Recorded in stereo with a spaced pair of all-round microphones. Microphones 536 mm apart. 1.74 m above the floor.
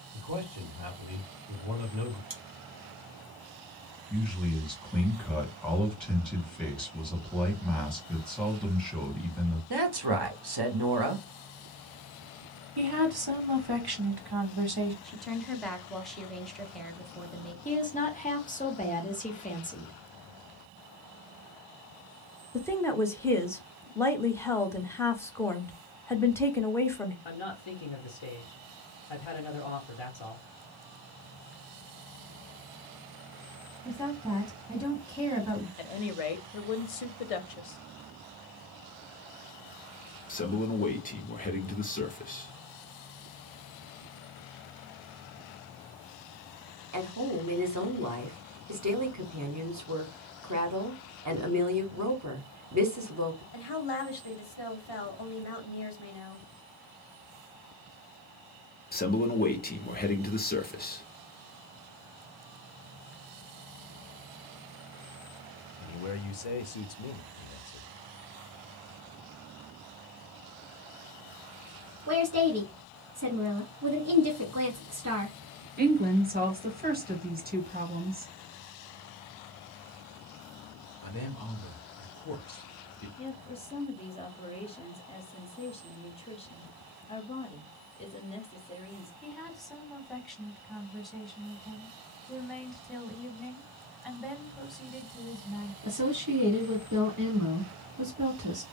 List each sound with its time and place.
0.1 s a man speaking: 45° right (ahead or behind), 0.9 m
2.3 s chewing: 70° right (ahead or behind), 0.9 m
4.1 s a man speaking: centre (ahead or behind), 1.4 m
9.7 s a woman speaking: 45° right (ahead or behind), 0.7 m
12.8 s a woman speaking: 45° right (ahead or behind), 0.8 m
15.0 s a woman speaking: centre (ahead or behind), 0.7 m
17.6 s a woman speaking: 15° left (ahead or behind), 0.7 m
22.5 s a woman speaking: 5° left (ahead or behind), 0.6 m
27.2 s a man speaking: 55° left (ahead or behind), 0.7 m
33.9 s a woman speaking: centre (ahead or behind), 1.3 m
35.8 s a woman speaking: 80° left, 0.6 m
40.3 s a man speaking: 15° left (ahead or behind), 0.6 m
46.9 s a woman speaking: 30° right (ahead or behind), 0.7 m
53.5 s a woman speaking: 50° left (ahead or behind), 0.8 m
58.9 s a man speaking: 20° left (ahead or behind), 0.5 m
65.8 s a man speaking: 80° left, 0.5 m
72.1 s a woman speaking: 30° right (ahead or behind), 0.7 m
75.8 s a woman speaking: 15° right (ahead or behind), 0.8 m
81.0 s a man speaking: 35° left (ahead or behind), 0.8 m
83.2 s a woman speaking: 10° left (ahead or behind), 0.9 m
89.2 s a woman speaking: centre (ahead or behind), 1.3 m
95.8 s a woman speaking: 35° right (ahead or behind), 0.6 m